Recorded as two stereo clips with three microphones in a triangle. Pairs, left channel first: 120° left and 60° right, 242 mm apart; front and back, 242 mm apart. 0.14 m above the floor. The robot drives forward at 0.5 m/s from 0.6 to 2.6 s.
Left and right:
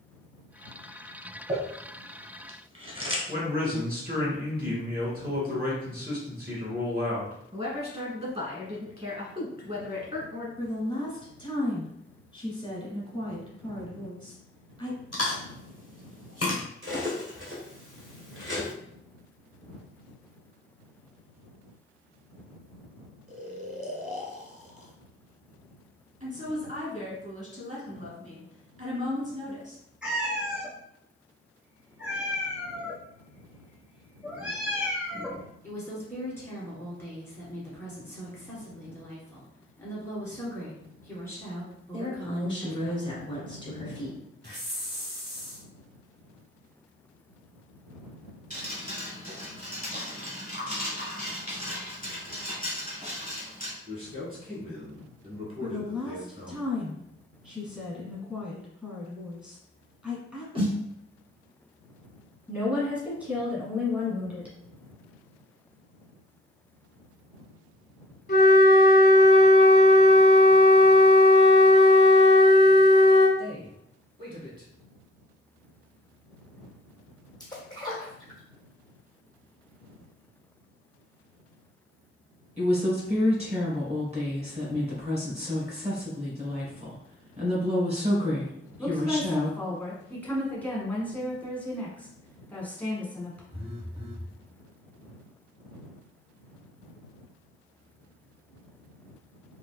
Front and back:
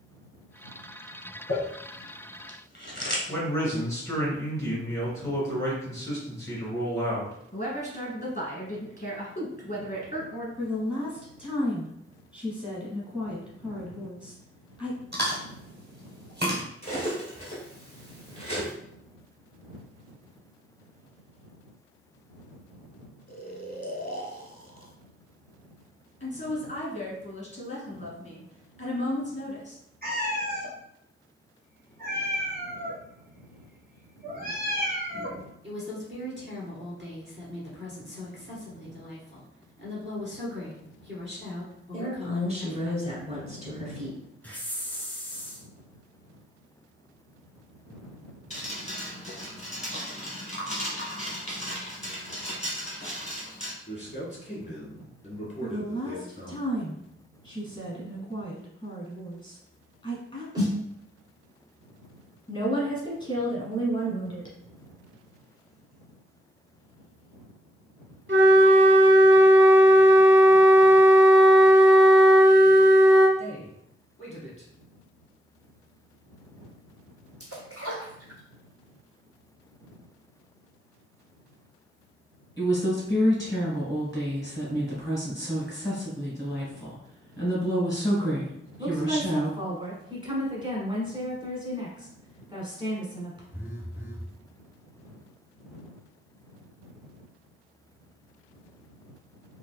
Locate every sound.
1.5 s crumpling: 5° right, 1.3 m
3.3 s a man speaking: 70° right, 1.6 m
7.5 s a woman speaking: 20° right, 1.4 m
10.6 s a woman speaking: 105° left, 1.1 m
15.1 s chewing: 135° left, 1.1 m
16.8 s cutlery clinking: 55° right, 1.3 m
23.3 s snoring: 25° right, 0.7 m
26.2 s a woman speaking: 35° right, 1.8 m
30.0 s a cat meowing: 145° right, 1.2 m
35.6 s a woman speaking: 165° right, 1.8 m
41.9 s a woman speaking: 165° left, 1.3 m
44.4 s a hiss: 80° right, 0.9 m
48.5 s dripping: 30° right, 1.2 m
53.9 s a man speaking: 35° right, 1.9 m
55.6 s a woman speaking: 20° left, 1.1 m
60.5 s a snare drum: 115° right, 1.6 m
62.5 s a woman speaking: 10° left, 1.2 m
68.3 s a flute: 160° left, 0.6 m
73.4 s a man speaking: 45° right, 1.8 m
77.4 s a splash: 165° right, 1.6 m
82.6 s a woman speaking: 55° right, 1.4 m
88.8 s a woman speaking: 170° right, 1.1 m
93.5 s a phone buzzing: 105° right, 0.7 m